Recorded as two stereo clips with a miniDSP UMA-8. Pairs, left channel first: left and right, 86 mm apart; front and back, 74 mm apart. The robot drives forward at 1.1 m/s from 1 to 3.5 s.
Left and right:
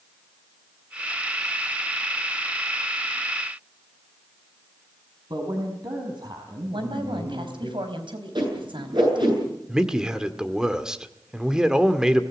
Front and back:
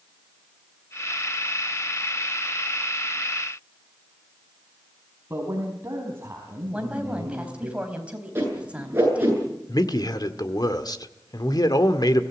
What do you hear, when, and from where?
5.3 s a man speaking: 125° right, 4 m
6.7 s a woman speaking: 105° right, 3.5 m
8.3 s a whoosh: 120° right, 9 m
9.7 s a man speaking: 10° right, 1.7 m